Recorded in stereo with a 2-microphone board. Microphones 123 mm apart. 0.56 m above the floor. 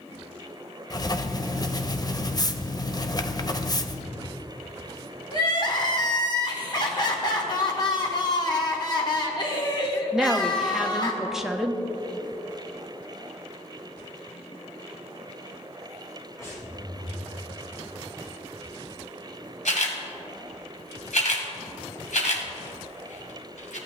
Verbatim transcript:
Now we have them book-shotted.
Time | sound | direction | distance
0.9 | writing | 30° left (ahead or behind) | 0.5 m
5.3 | crying | 35° left (ahead or behind) | 1.2 m
10.1 | a woman speaking | 5° right (ahead or behind) | 0.7 m
16.4 | breathing | 25° left (ahead or behind) | 3.5 m
19.6 | a camera shutter | 80° left | 1.6 m